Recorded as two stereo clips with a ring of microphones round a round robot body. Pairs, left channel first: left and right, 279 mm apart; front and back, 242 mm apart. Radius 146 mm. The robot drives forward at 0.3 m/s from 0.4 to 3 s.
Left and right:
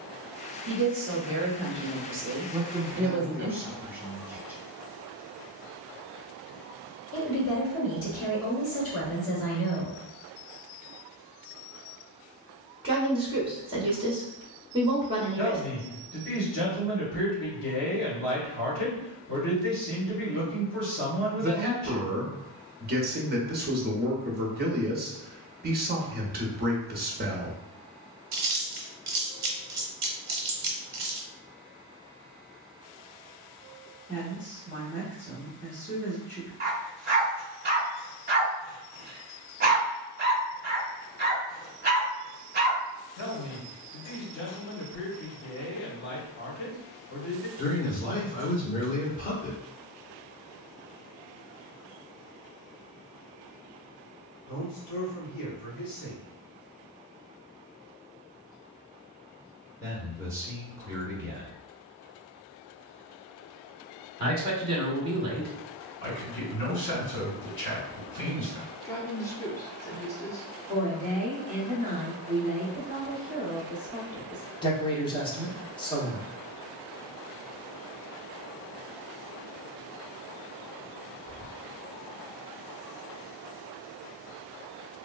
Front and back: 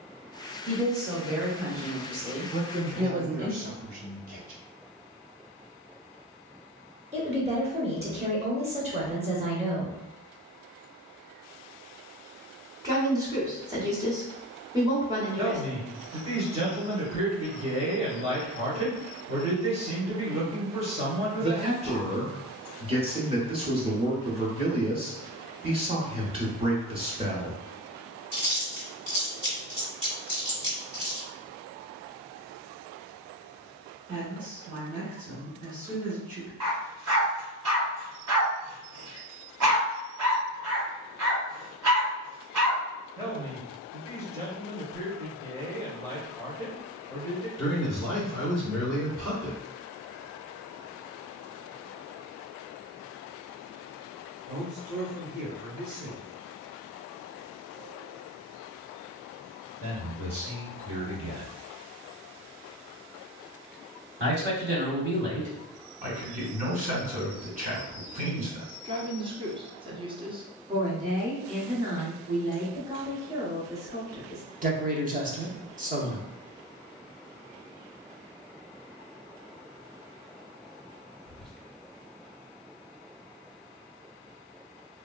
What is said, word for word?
What would really be missing? It would be better for me to carry only such weapons as I know. Driving the screws, said Eustace. We won't run any Tell risk. me, did these gentlemen appear to be gay and light-hearted, or did they seem to be looking for someone with the a hatchet? Emperor, guessing that this was the work of Virgilius, besought him to break the spell. Hence, my maxim, as soon as it should... Tell me, did these gentlemen appear to be gay and light-hearted, or did they... During his life, I was merely a puppet. Don't stir from here for his sake. Then the scene cleared again. I expect dinner will be late. I can get no sense of the chap who cleans them. Driving the screws, said Eustace. For a day and a night, we laid the god hero of the sculptors. Decorator's estimate, so.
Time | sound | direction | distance
0.7 | a woman speaking | 80° right | 1.0 m
2.5 | a man speaking | 165° right | 0.8 m
7.1 | a woman speaking | 120° left | 1.6 m
12.8 | a woman speaking | 130° right | 0.9 m
15.4 | a man speaking | 120° left | 1.8 m
21.4 | a man speaking | 125° right | 0.9 m
28.3 | chewing | 105° right | 1.1 m
34.1 | a woman speaking | 160° left | 1.5 m
36.6 | a dog barking | 150° right | 1.0 m
43.2 | a man speaking | 115° left | 1.0 m
47.6 | a man speaking | 85° left | 1.3 m
54.5 | a man speaking | 135° left | 1.4 m
59.8 | a man speaking | 170° right | 1.2 m
64.2 | a man speaking | 155° right | 1.6 m
66.0 | a man speaking | 125° left | 1.7 m
68.8 | a woman speaking | 150° left | 0.7 m
70.7 | a woman speaking | 135° right | 1.1 m
72.7 | a woman speaking | 115° right | 1.1 m
74.6 | a man speaking | 150° left | 0.9 m
81.2 | whispering | 85° left | 0.7 m